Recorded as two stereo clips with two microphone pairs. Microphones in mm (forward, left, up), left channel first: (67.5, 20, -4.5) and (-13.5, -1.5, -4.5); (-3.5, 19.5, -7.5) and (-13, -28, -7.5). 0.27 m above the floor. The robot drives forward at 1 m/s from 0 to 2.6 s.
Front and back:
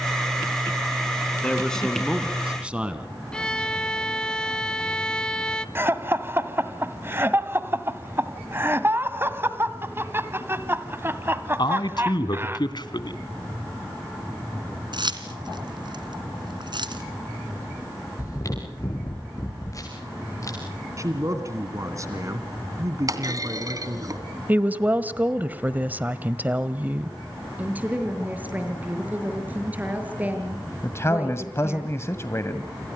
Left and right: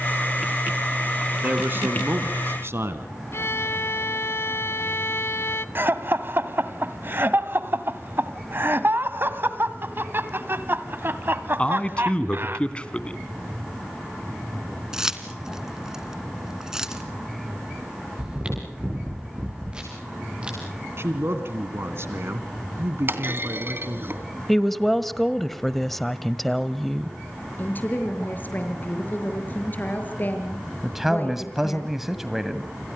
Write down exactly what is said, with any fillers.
There was some moment of silence. I too have a gift for thee. She loved you once, ma'am. You began by liking her. He was well scolded for this, I can tell you. Into the room there sprang the beautiful little king Charles family. The town is pleasantly situated.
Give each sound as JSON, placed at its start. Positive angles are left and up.
{"t": 1.4, "sound": "a man speaking", "azimuth_deg": -60, "distance_m": 2.5}
{"t": 3.3, "sound": "a violin", "azimuth_deg": 95, "distance_m": 0.9}
{"t": 5.8, "sound": "laughter", "azimuth_deg": -110, "distance_m": 1.6}
{"t": 11.6, "sound": "a man speaking", "azimuth_deg": 15, "distance_m": 2.0}
{"t": 14.9, "sound": "keys jangling", "azimuth_deg": 180, "distance_m": 2.0}
{"t": 18.2, "sound": "chewing", "azimuth_deg": -35, "distance_m": 7.0}
{"t": 21.0, "sound": "a man speaking", "azimuth_deg": -120, "distance_m": 2.5}
{"t": 23.1, "sound": "a clunk", "azimuth_deg": -130, "distance_m": 2.5}
{"t": 24.5, "sound": "a woman speaking", "azimuth_deg": 155, "distance_m": 1.1}
{"t": 27.6, "sound": "a woman speaking", "azimuth_deg": 125, "distance_m": 5.5}
{"t": 30.8, "sound": "a man speaking", "azimuth_deg": -20, "distance_m": 1.6}